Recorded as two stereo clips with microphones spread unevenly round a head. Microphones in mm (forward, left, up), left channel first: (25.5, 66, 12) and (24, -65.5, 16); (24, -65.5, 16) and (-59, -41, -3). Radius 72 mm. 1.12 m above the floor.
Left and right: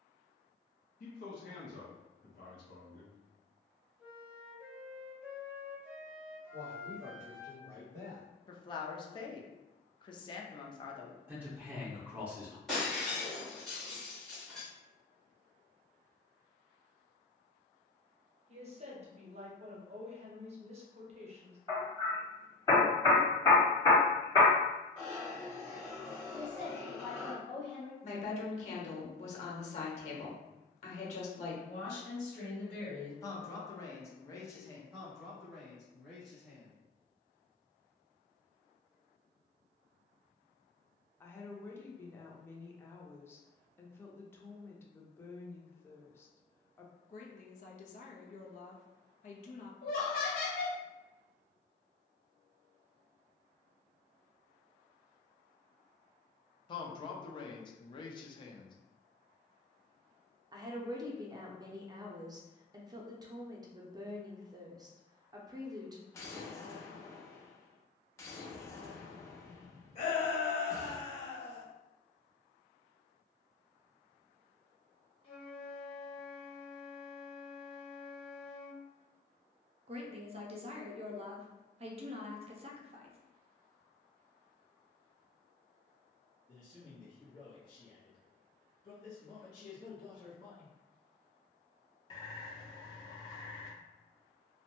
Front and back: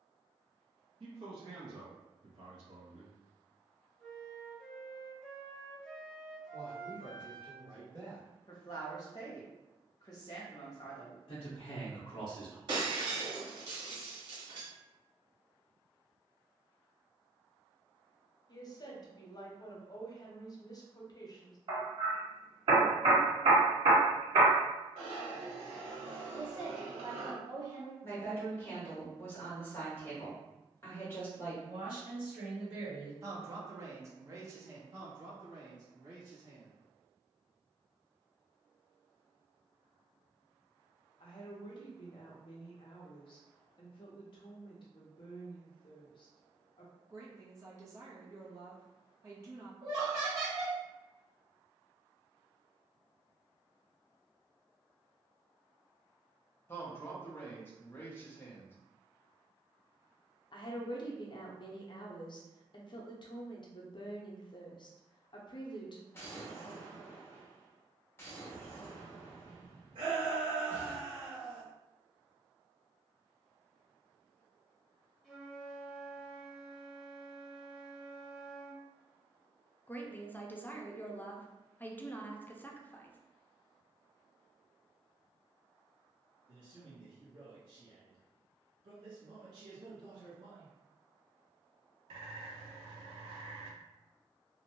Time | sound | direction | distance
1.0 | a man speaking | 120° left | 0.7 m
4.0 | a flute | 35° right | 0.5 m
6.5 | a man speaking | 160° left | 1.3 m
8.5 | a woman speaking | 45° left | 0.5 m
11.3 | a man speaking | 20° right | 0.6 m
12.7 | breaking glass | straight behind | 1.6 m
18.5 | a woman speaking | 60° right | 0.8 m
21.7 | hammering | 155° left | 1.5 m
25.0 | a zipper | 175° left | 1.4 m
26.3 | a woman speaking | 165° left | 1.2 m
28.0 | a woman speaking | 60° left | 1.0 m
31.7 | a woman speaking | 140° left | 1.6 m
33.2 | a man speaking | 145° left | 0.6 m
34.9 | a man speaking | straight behind | 1.5 m
41.2 | a woman speaking | 20° left | 0.6 m
47.1 | a woman speaking | 110° left | 0.6 m
49.8 | laughter | 110° left | 1.1 m
56.7 | a man speaking | 55° left | 0.5 m
60.5 | a woman speaking | 35° right | 0.6 m
66.1 | an explosion | 30° left | 0.6 m
70.0 | a shout | 135° left | 1.3 m
75.2 | a flute | 85° left | 0.9 m
79.9 | a woman speaking | 90° right | 0.5 m
86.5 | a man speaking | 145° left | 0.9 m
92.1 | a bird | 150° left | 0.5 m